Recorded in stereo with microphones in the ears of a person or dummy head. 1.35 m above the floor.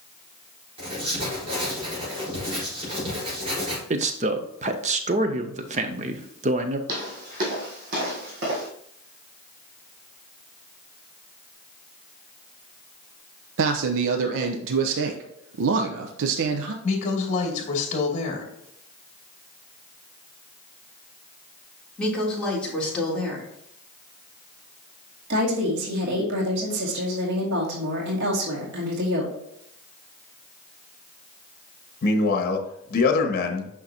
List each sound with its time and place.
0.8 s writing: 30° right (ahead or behind), 4 m
3.9 s a man speaking: 30° right (ahead or behind), 0.5 m
6.9 s footsteps: 45° right (ahead or behind), 3 m; by 8.7 s 60° right (ahead or behind), 4 m
13.6 s a man speaking: 70° right (ahead or behind), 0.6 m
16.8 s a woman speaking: 45° left (ahead or behind), 2.5 m
22.0 s a woman speaking: 5° left (ahead or behind), 3.5 m
25.3 s a woman speaking: 65° right (ahead or behind), 2 m
32.0 s a man speaking: 55° left (ahead or behind), 1.5 m